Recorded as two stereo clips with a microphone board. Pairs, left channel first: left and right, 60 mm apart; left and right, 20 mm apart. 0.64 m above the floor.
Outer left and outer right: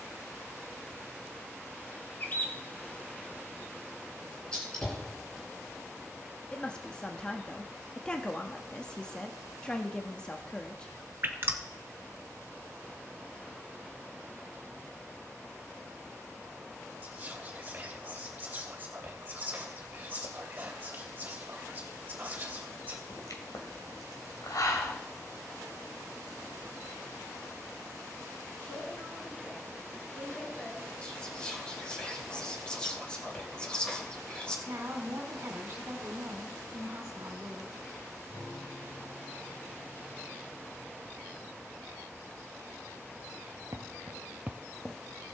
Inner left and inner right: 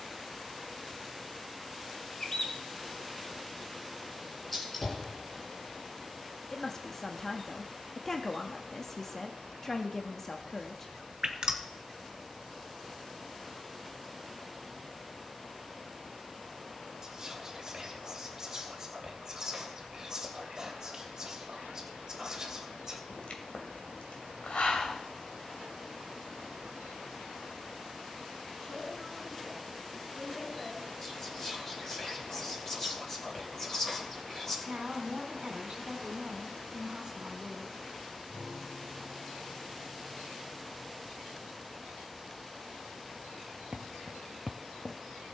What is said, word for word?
It must be some time, though. It can't go on like this, he said, trying to give himself courage. Now, more than ever, she doesn't know impossible really.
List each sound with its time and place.
2.2 s a bird: 30° left (ahead or behind), 1.1 m
4.5 s a gunshot: 15° left (ahead or behind), 4 m
6.5 s a woman speaking: 20° left (ahead or behind), 0.9 m
11.2 s dripping: 35° right (ahead or behind), 1.1 m
17.0 s whispering: 30° right (ahead or behind), 2.5 m
23.1 s a pop: 75° left (ahead or behind), 2 m
28.6 s a man speaking: 20° left (ahead or behind), 7.5 m
31.0 s whispering: 15° left (ahead or behind), 2.5 m
34.7 s a woman speaking: 55° right (ahead or behind), 1.9 m
38.3 s a guitar: 65° left (ahead or behind), 5 m
43.7 s footsteps: 60° right (ahead or behind), 1.1 m; by 45.0 s 10° left (ahead or behind), 0.6 m